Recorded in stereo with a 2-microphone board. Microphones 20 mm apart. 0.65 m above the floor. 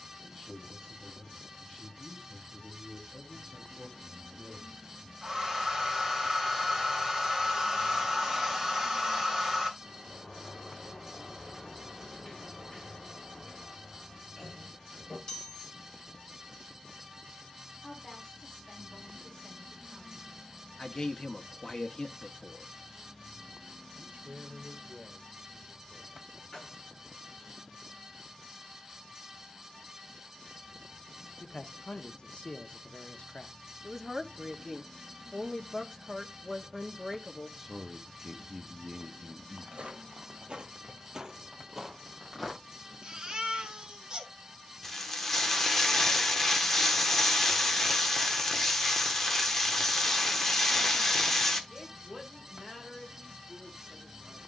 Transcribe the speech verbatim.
How fast has Ben going to seventy pounds? I gave him a quiet hint before. We passed hundreds of seals at the various crafts. It was heartbreaking. Only Buck's heart was unbreakable. Sorry, I can't give you anything to eat. It wouldn't matter if he did, said his wife.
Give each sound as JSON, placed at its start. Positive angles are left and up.
{"t": 0.2, "sound": "a man speaking", "side_deg": 20, "distance_m": 3.0}
{"t": 5.2, "sound": "a hair dryer", "side_deg": -15, "distance_m": 2.0}
{"t": 9.8, "sound": "a sliding door", "side_deg": 10, "distance_m": 6.5}
{"t": 15.3, "sound": "a chime", "side_deg": 25, "distance_m": 2.0}
{"t": 17.8, "sound": "a woman speaking", "side_deg": 25, "distance_m": 4.0}
{"t": 20.8, "sound": "a man speaking", "side_deg": 40, "distance_m": 1.0}
{"t": 23.9, "sound": "a man speaking", "side_deg": -70, "distance_m": 1.5}
{"t": 26.5, "sound": "keys jangling", "side_deg": 35, "distance_m": 5.0}
{"t": 31.4, "sound": "a man speaking", "side_deg": 50, "distance_m": 0.9}
{"t": 33.8, "sound": "a woman speaking", "side_deg": -10, "distance_m": 1.1}
{"t": 37.6, "sound": "a man speaking", "side_deg": -20, "distance_m": 0.7}
{"t": 39.6, "sound": "footsteps", "side_deg": -60, "distance_m": 1.4}
{"t": 43.0, "sound": "a baby crying", "side_deg": -40, "distance_m": 1.4}
{"t": 44.8, "sound": "frying", "side_deg": 15, "distance_m": 1.2}
{"t": 51.7, "sound": "a woman speaking", "side_deg": 5, "distance_m": 3.0}